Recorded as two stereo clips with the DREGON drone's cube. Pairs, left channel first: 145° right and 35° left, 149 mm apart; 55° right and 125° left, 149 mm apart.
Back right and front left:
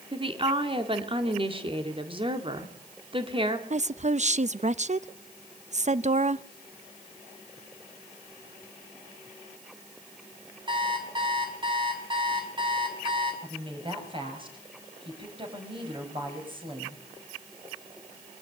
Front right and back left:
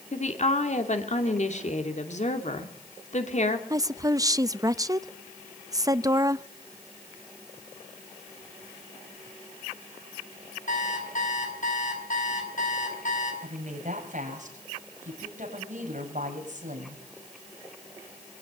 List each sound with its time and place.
0.1 s a woman speaking: 20° right, 2.5 m
3.7 s a woman speaking: 60° left, 0.7 m
10.7 s an alarm clock: 25° right, 5.5 m
13.4 s a woman speaking: 90° left, 6 m